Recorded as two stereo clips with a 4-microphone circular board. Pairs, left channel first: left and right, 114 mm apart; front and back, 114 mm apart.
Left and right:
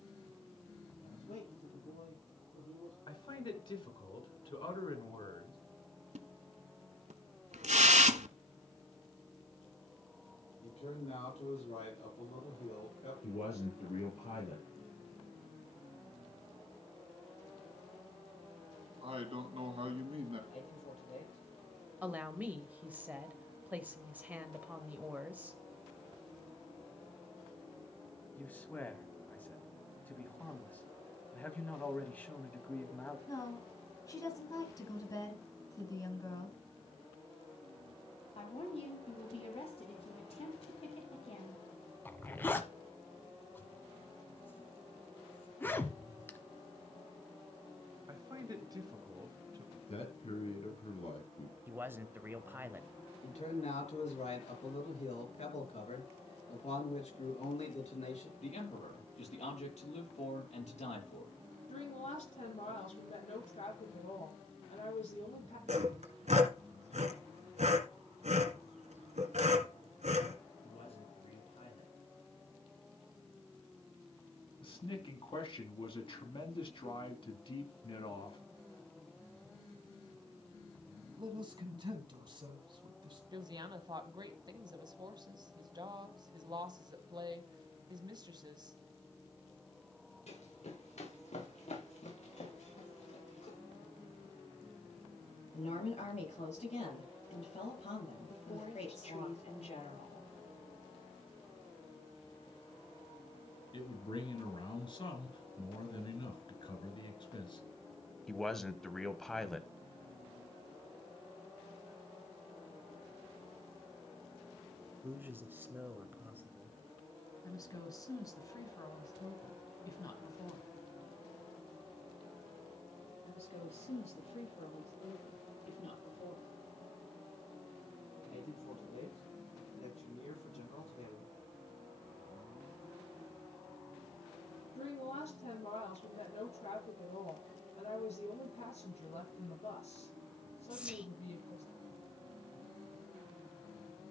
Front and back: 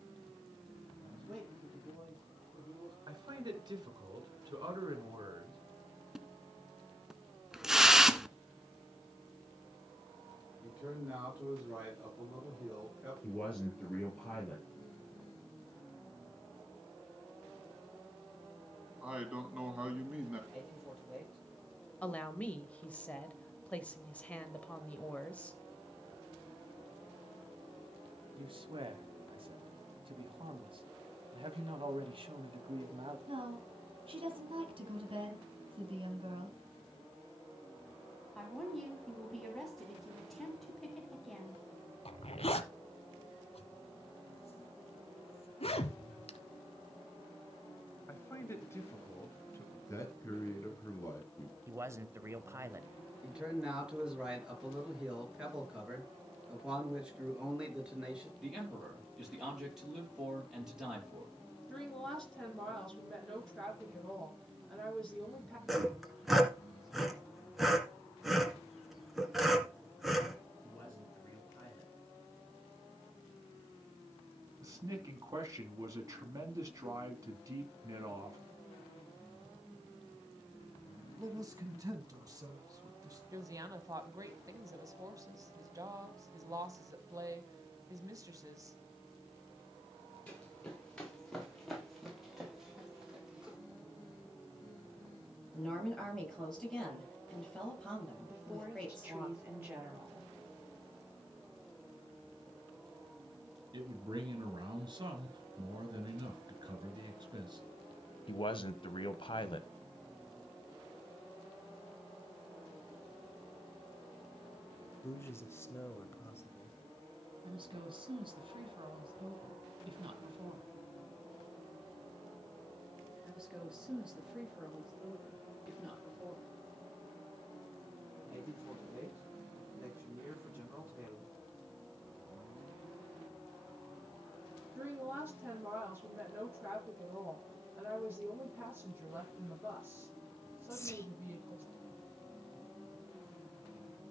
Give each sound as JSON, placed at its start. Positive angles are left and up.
{"t": 1.0, "sound": "a man speaking", "azimuth_deg": 85, "distance_m": 8.0}
{"t": 3.1, "sound": "a man speaking", "azimuth_deg": 130, "distance_m": 3.0}
{"t": 6.2, "sound": "a splash", "azimuth_deg": -95, "distance_m": 0.7}
{"t": 10.6, "sound": "a man speaking", "azimuth_deg": 105, "distance_m": 5.5}
{"t": 13.2, "sound": "a man speaking", "azimuth_deg": 80, "distance_m": 6.0}
{"t": 19.0, "sound": "a man speaking", "azimuth_deg": -100, "distance_m": 2.5}
{"t": 20.5, "sound": "a man speaking", "azimuth_deg": 95, "distance_m": 8.5}
{"t": 22.0, "sound": "a woman speaking", "azimuth_deg": -50, "distance_m": 1.0}
{"t": 28.4, "sound": "a man speaking", "azimuth_deg": 165, "distance_m": 1.7}
{"t": 33.3, "sound": "a woman speaking", "azimuth_deg": 140, "distance_m": 3.0}
{"t": 38.4, "sound": "a woman speaking", "azimuth_deg": 90, "distance_m": 1.9}
{"t": 42.0, "sound": "a zipper", "azimuth_deg": 20, "distance_m": 0.9}
{"t": 48.1, "sound": "a man speaking", "azimuth_deg": -55, "distance_m": 1.2}
{"t": 49.7, "sound": "a man speaking", "azimuth_deg": 65, "distance_m": 3.5}
{"t": 51.7, "sound": "a man speaking", "azimuth_deg": -140, "distance_m": 1.0}
{"t": 53.2, "sound": "a man speaking", "azimuth_deg": 100, "distance_m": 5.0}
{"t": 58.4, "sound": "a man speaking", "azimuth_deg": 95, "distance_m": 6.5}
{"t": 61.7, "sound": "a woman speaking", "azimuth_deg": 85, "distance_m": 8.5}
{"t": 65.7, "sound": "sawing", "azimuth_deg": -90, "distance_m": 2.0}
{"t": 70.6, "sound": "a man speaking", "azimuth_deg": 80, "distance_m": 3.5}
{"t": 74.6, "sound": "a man speaking", "azimuth_deg": 125, "distance_m": 3.0}
{"t": 81.2, "sound": "a man speaking", "azimuth_deg": -130, "distance_m": 3.0}
{"t": 83.3, "sound": "a woman speaking", "azimuth_deg": -130, "distance_m": 1.6}
{"t": 90.3, "sound": "running footsteps", "azimuth_deg": 80, "distance_m": 4.5}
{"t": 95.5, "sound": "a woman speaking", "azimuth_deg": 90, "distance_m": 7.5}
{"t": 98.3, "sound": "a woman speaking", "azimuth_deg": 105, "distance_m": 6.5}
{"t": 103.7, "sound": "a man speaking", "azimuth_deg": 135, "distance_m": 3.5}
{"t": 108.3, "sound": "a man speaking", "azimuth_deg": 5, "distance_m": 1.3}
{"t": 115.0, "sound": "a man speaking", "azimuth_deg": -40, "distance_m": 1.5}
{"t": 117.4, "sound": "a woman speaking", "azimuth_deg": 145, "distance_m": 3.0}
{"t": 123.2, "sound": "a woman speaking", "azimuth_deg": 95, "distance_m": 6.0}
{"t": 128.3, "sound": "a man speaking", "azimuth_deg": 105, "distance_m": 8.5}
{"t": 134.8, "sound": "a woman speaking", "azimuth_deg": 110, "distance_m": 8.5}
{"t": 140.7, "sound": "whispering", "azimuth_deg": -20, "distance_m": 1.1}